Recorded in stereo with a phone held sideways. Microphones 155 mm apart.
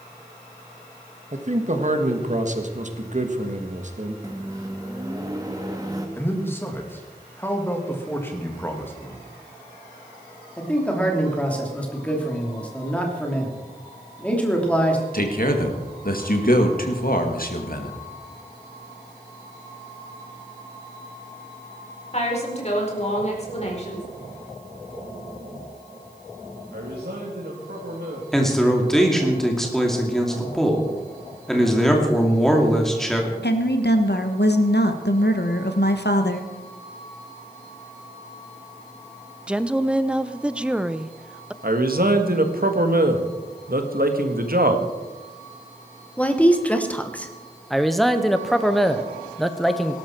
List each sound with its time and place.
1.3 s a man speaking: 45° right (ahead or behind), 1.6 m
4.2 s a microwave: 20° right (ahead or behind), 1.6 m
6.2 s a man speaking: 15° left (ahead or behind), 2.5 m
10.6 s a man speaking: 10° left (ahead or behind), 3 m
15.1 s a man speaking: 60° left (ahead or behind), 2 m
22.1 s a woman speaking: 40° left (ahead or behind), 4.5 m
26.7 s a man speaking: 80° right, 3 m
28.3 s a man speaking: centre (ahead or behind), 2.5 m
33.4 s a woman speaking: 90° left, 1.3 m
39.5 s a woman speaking: 5° right (ahead or behind), 0.6 m
41.6 s a man speaking: 60° right (ahead or behind), 1.6 m
46.2 s a woman speaking: 10° left (ahead or behind), 1.4 m
47.7 s a man speaking: centre (ahead or behind), 0.9 m